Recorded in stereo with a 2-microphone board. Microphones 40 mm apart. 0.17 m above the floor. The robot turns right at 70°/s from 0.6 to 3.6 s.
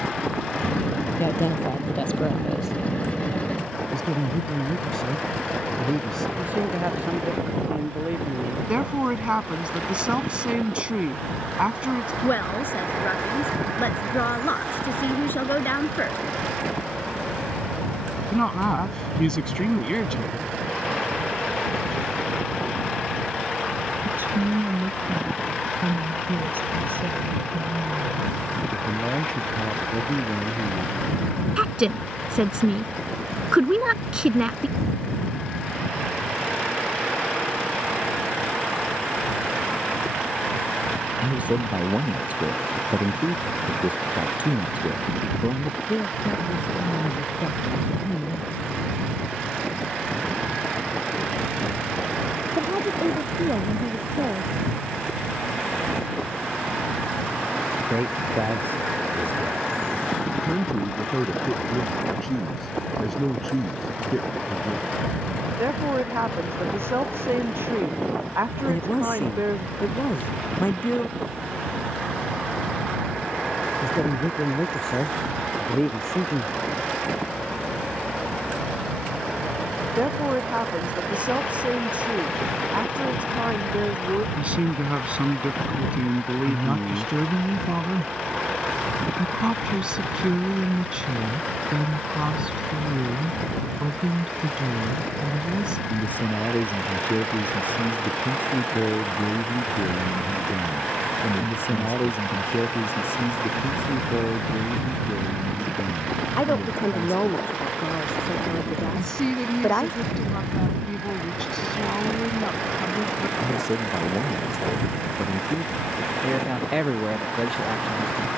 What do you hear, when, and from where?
1.2 s a woman speaking: 90° left; by 2.7 s 165° right
3.9 s a man speaking: 15° left (ahead or behind)
6.4 s a man speaking: 40° right (ahead or behind)
8.7 s a woman speaking: 30° right (ahead or behind)
12.2 s a woman speaking: 60° left (ahead or behind)
18.3 s a woman speaking: 20° left (ahead or behind)
24.0 s a woman speaking: 60° right (ahead or behind)
28.7 s a man speaking: 25° left (ahead or behind)
31.6 s a woman speaking: 25° right (ahead or behind)
41.2 s a man speaking: 35° right (ahead or behind)
45.9 s a man speaking: 60° left (ahead or behind)
52.6 s a woman speaking: 75° right (ahead or behind)
57.9 s a man speaking: 65° right (ahead or behind)
60.3 s a man speaking: 5° left (ahead or behind)
65.6 s a woman speaking: 70° right (ahead or behind)
68.7 s a man speaking: 60° left (ahead or behind)
73.8 s a man speaking: 15° left (ahead or behind)
80.0 s a woman speaking: 30° right (ahead or behind)
84.4 s a man speaking: 35° right (ahead or behind)
86.5 s a man speaking: 20° right (ahead or behind)
89.2 s a woman speaking: 25° right (ahead or behind)
95.9 s a man speaking: 50° left (ahead or behind)
101.4 s a man speaking: 70° left (ahead or behind)
106.4 s a woman speaking: 60° left (ahead or behind)
109.0 s a woman speaking: 15° left (ahead or behind)
113.4 s a man speaking: 5° right (ahead or behind)
116.2 s a man speaking: 10° right (ahead or behind)